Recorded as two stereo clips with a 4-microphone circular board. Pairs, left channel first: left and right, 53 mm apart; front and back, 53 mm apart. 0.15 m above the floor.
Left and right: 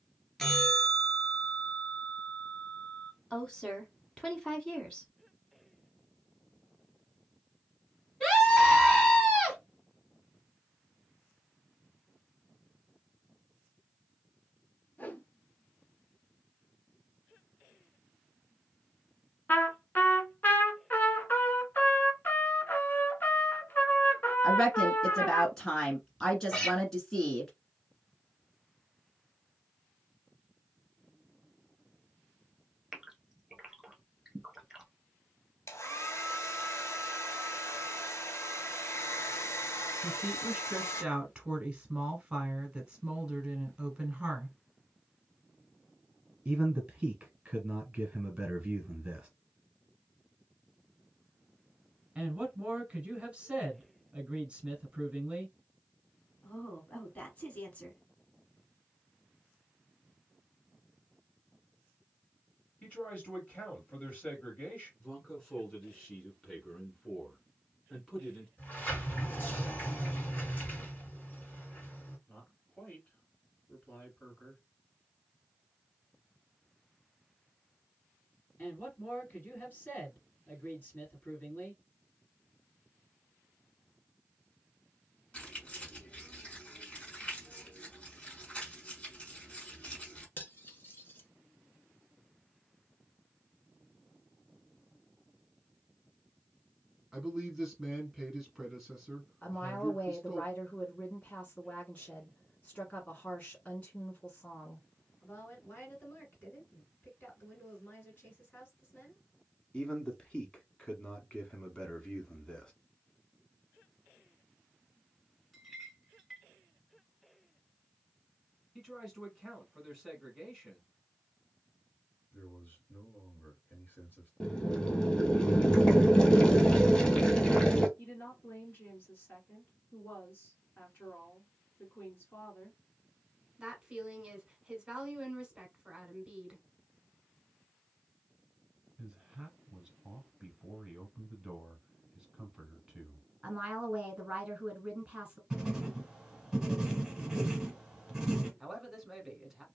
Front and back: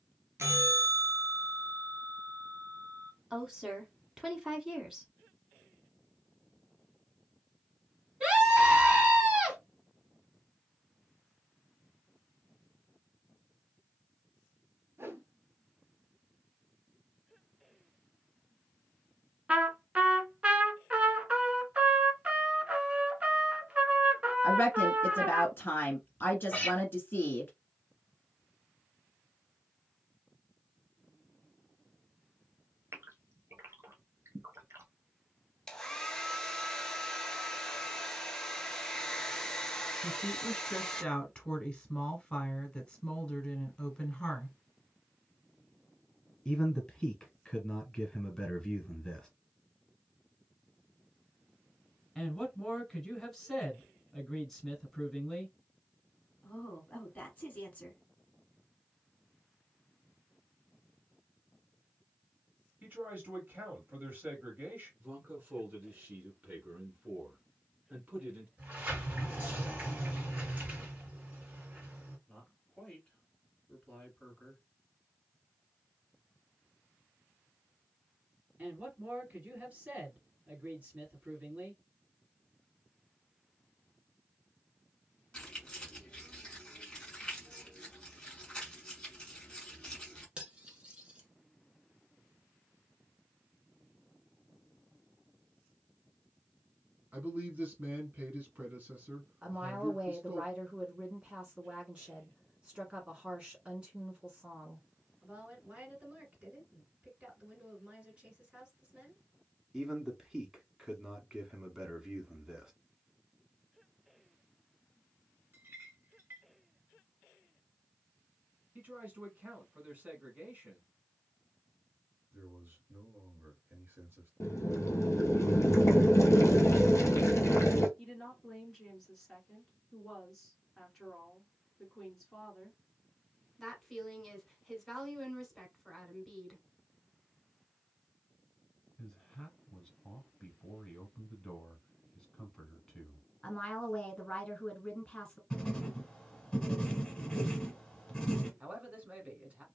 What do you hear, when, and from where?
0.4 s a bell: 175° left, 0.7 m
3.3 s a woman speaking: 115° left, 1.2 m
8.2 s a scream: 145° left, 1.5 m
15.0 s a whoosh: 145° left, 0.6 m
19.5 s a trumpet: 120° left, 0.7 m
24.4 s a woman speaking: 25° left, 1.3 m
26.5 s a guitar: 35° left, 0.9 m
32.9 s a gasp: 175° right, 0.9 m
35.7 s a hair dryer: 80° left, 0.5 m
40.0 s a woman speaking: 35° right, 1.2 m
46.5 s a man speaking: 50° right, 1.4 m
52.1 s a man speaking: 80° right, 1.3 m
56.4 s a woman speaking: 50° left, 1.7 m
62.8 s a man speaking: 135° left, 2 m
65.0 s a man speaking: 155° left, 1.3 m
68.6 s a sliding door: 135° left, 2 m
72.3 s a man speaking: 60° left, 1.9 m
78.6 s a man speaking: 125° left, 2.5 m
85.3 s keys jangling: 60° left, 1.2 m
90.4 s cutlery clinking: 115° left, 1.0 m
97.1 s a man speaking: 170° right, 1.4 m
99.4 s a woman speaking: 125° left, 1.4 m
105.2 s a woman speaking: 125° left, 2.5 m
109.7 s a man speaking: 115° left, 1.1 m
115.5 s a clink: 175° left, 1.2 m
118.8 s a man speaking: 165° left, 1.6 m
122.3 s a man speaking: 135° left, 2.0 m
124.4 s boiling: 20° left, 0.8 m
128.0 s a woman speaking: 85° left, 1.5 m
133.6 s a woman speaking: 75° right, 1.0 m
139.0 s a man speaking: 45° right, 1.3 m
143.4 s a woman speaking: 50° right, 1.3 m
145.5 s writing: 30° right, 1.3 m
148.6 s a man speaking: 170° right, 1.1 m